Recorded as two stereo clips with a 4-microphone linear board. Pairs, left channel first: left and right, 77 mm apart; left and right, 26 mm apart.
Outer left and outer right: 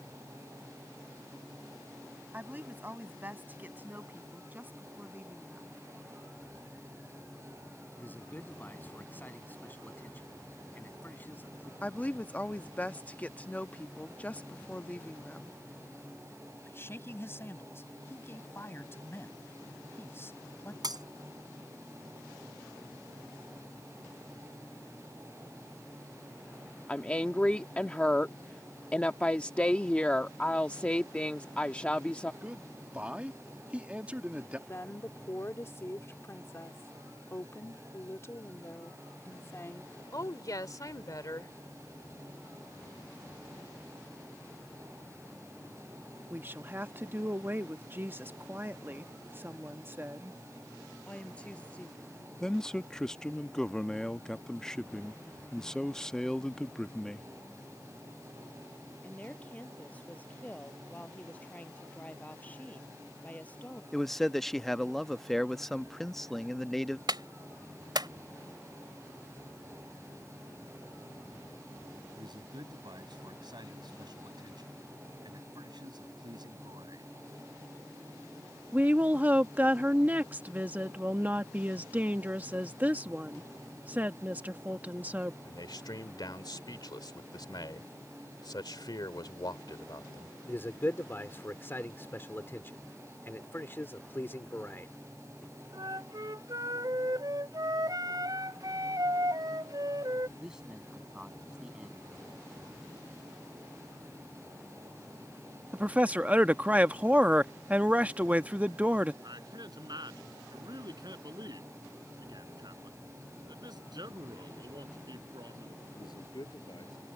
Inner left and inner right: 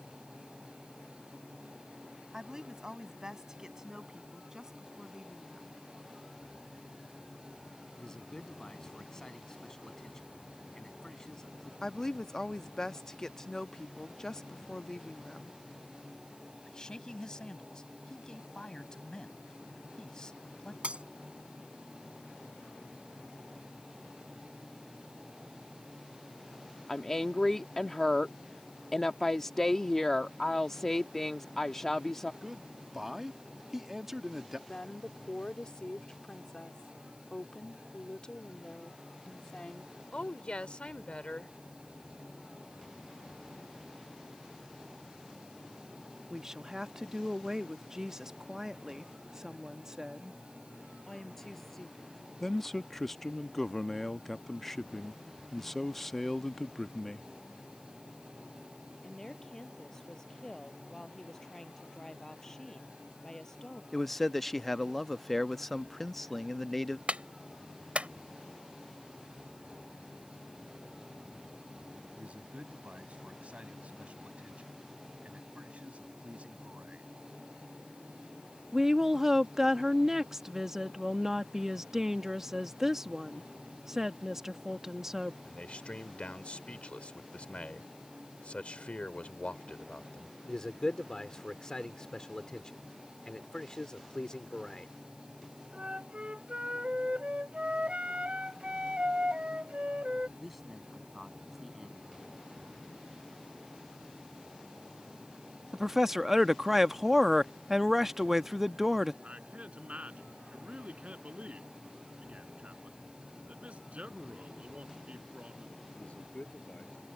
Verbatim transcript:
I believe it's always best to get to know people just before leaving them. It is a good device for exciting special attention, and it furnishes a... I believe it's always best to get to know people just before leaving them. By shaking his sandals, he gave fire to men. Peace. Let I'm angry and hurt, and if I stay here, I'll say things I shall be sorry. Goodbye? He answered in a de- Then the poor deceived princess opened the little window and sang, "Oh yes, I'm better." We shall have to do away with Jesus quietly, someone said. I am too secret. Then Sir Tristram and Gouvernail got them shipping, and so sailed into Brittany. And there Canthus was killed while he was trying to drive off sheep by a stone. It was said that she had a love affair with some princeling in the native... We will hope that her next visit will not be as dangerous as this one, said Mister Fulton soberly. They streamed down speechless with dismay. Such fear was wafted about them. It is a good device for exciting special attention, and it furnishes a pleasing variety. This then, I thought, was the end. The professor uttered a cry of horror and rushed away through the door to... I can't imagine, I really can't believe, began Kaplan, that Miss Devereux will want to be brought. It was a good device.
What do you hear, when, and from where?
2.3 s a woman speaking: 25° right (ahead or behind)
8.0 s a man speaking: 25° left (ahead or behind)
11.8 s a woman speaking: 20° left (ahead or behind)
16.6 s a man speaking: 35° left (ahead or behind)
20.8 s breaking glass: 70° right (ahead or behind)
26.9 s a woman speaking: 20° left (ahead or behind)
32.4 s a man speaking: 15° right (ahead or behind)
34.7 s a woman speaking: 35° left (ahead or behind)
40.1 s a woman speaking: 55° left (ahead or behind)
46.3 s a woman speaking: 30° right (ahead or behind)
51.0 s a woman speaking: 15° left (ahead or behind)
52.4 s a man speaking: 5° left (ahead or behind)
59.0 s a woman speaking: 20° left (ahead or behind)
63.9 s a man speaking: 5° left (ahead or behind)
67.1 s a clap: 75° right (ahead or behind)
72.2 s a man speaking: 80° right
78.7 s a woman speaking: 25° right (ahead or behind)
85.4 s a man speaking: 70° left (ahead or behind)
90.5 s a man speaking: 30° left (ahead or behind)
95.7 s a flute: 65° right (ahead or behind)
100.4 s a man speaking: 10° right (ahead or behind)
105.7 s a man speaking: 20° right (ahead or behind)
109.2 s a man speaking: 75° right (ahead or behind)
116.0 s a man speaking: 70° left (ahead or behind)